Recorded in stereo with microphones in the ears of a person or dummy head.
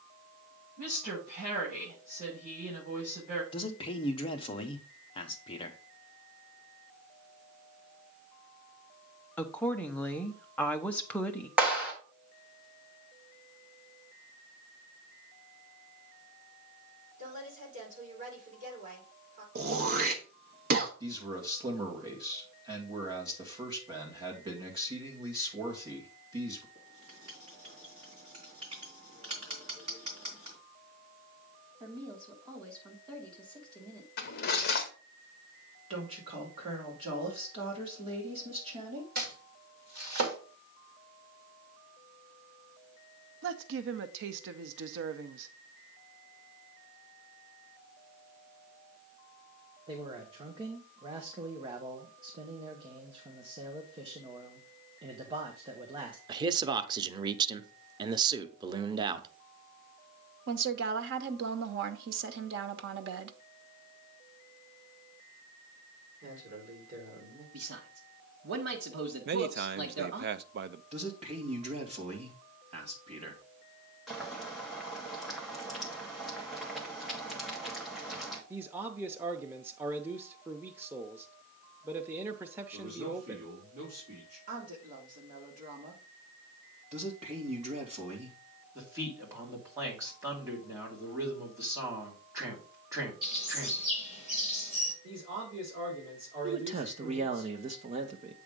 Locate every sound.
0.8 s a woman speaking: 45° right (ahead or behind), 5.5 m
3.5 s a man speaking: 30° left (ahead or behind), 1.0 m
9.4 s a woman speaking: 10° left (ahead or behind), 0.8 m
11.6 s a clap: 5° right (ahead or behind), 1.9 m
17.2 s a woman speaking: 40° right (ahead or behind), 4.5 m
19.6 s throat clearing: 50° right (ahead or behind), 1.2 m
21.0 s a man speaking: 25° right (ahead or behind), 2.5 m
26.8 s writing: 30° right (ahead or behind), 2.5 m
31.8 s a woman speaking: 25° right (ahead or behind), 2.5 m
34.2 s cutlery clinking: 50° left (ahead or behind), 0.9 m
35.9 s a woman speaking: 30° right (ahead or behind), 3.5 m
39.1 s chopping: 55° right (ahead or behind), 2.5 m
43.4 s a woman speaking: 70° right (ahead or behind), 0.7 m
49.9 s a man speaking: 25° right (ahead or behind), 1.1 m
56.3 s a man speaking: 25° right (ahead or behind), 0.7 m
60.5 s a woman speaking: 70° right (ahead or behind), 0.9 m
66.2 s a man speaking: 40° right (ahead or behind), 4 m
67.5 s a man speaking: 60° right (ahead or behind), 1.3 m
69.2 s a man speaking: 55° right (ahead or behind), 0.5 m
70.9 s a man speaking: 35° right (ahead or behind), 2.5 m
74.1 s boiling: centre (ahead or behind), 1.6 m
78.5 s a man speaking: 10° right (ahead or behind), 0.6 m
82.7 s a man speaking: 40° right (ahead or behind), 3.5 m
84.5 s a woman speaking: 45° right (ahead or behind), 2.5 m
86.9 s a man speaking: 35° right (ahead or behind), 2.5 m
88.8 s a man speaking: 15° right (ahead or behind), 3 m
93.2 s a bird: 50° right (ahead or behind), 5.5 m
95.0 s a man speaking: 30° right (ahead or behind), 5 m
96.4 s a man speaking: 35° right (ahead or behind), 1.1 m